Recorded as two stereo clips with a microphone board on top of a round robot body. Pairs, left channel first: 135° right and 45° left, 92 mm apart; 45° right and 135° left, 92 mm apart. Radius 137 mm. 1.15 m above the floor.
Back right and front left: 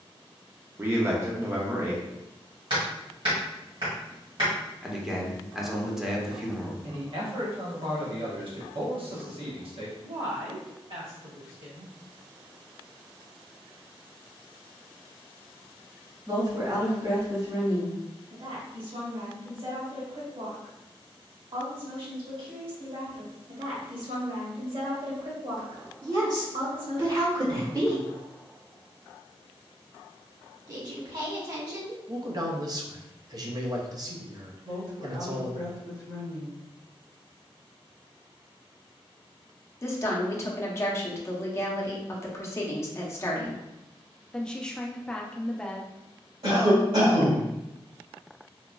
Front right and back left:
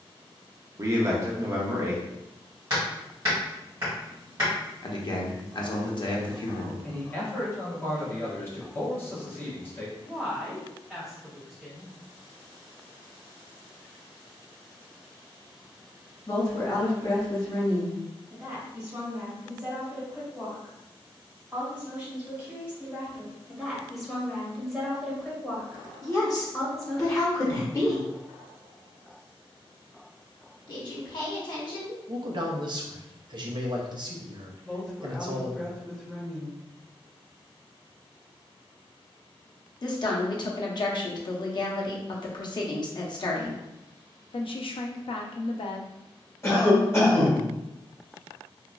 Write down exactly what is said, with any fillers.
Re-elected November eighth. And again, as on the day of the funeral. Any effort on the part of the others to force a seceding state? Why? Asked the Blueskin. Both were out of breath with running. At that, he swung back and set off at a quick walk. All his motions were curiously rapid. At that, he swung around and set off at a quick walk. Yes, all his motions. But how could that be? Did you pay attention? We'll go down this way, as you may like to see the nerd. Both were out of breath with running. This done, we took an objection to the legality of the proceedings at starting. Then she shrank back in the bed.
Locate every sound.
0.8 s a man speaking: 95° left, 0.6 m
2.7 s hammering: 80° left, 1.5 m
4.8 s a man speaking: 40° right, 0.9 m
6.8 s a man speaking: 20° left, 1.1 m
10.0 s a woman speaking: 45° left, 1.6 m
16.3 s a woman speaking: 5° left, 1.8 m
18.3 s a woman speaking: 60° left, 2.0 m
23.5 s a woman speaking: 45° left, 1.5 m
26.0 s a woman speaking: straight ahead, 1.3 m
30.7 s a woman speaking: 5° right, 1.1 m
32.1 s a man speaking: 95° left, 0.5 m
34.6 s a woman speaking: 40° left, 1.7 m
39.8 s a woman speaking: 80° right, 0.7 m
44.3 s a woman speaking: 55° right, 0.6 m
46.4 s a cough: 15° left, 2.0 m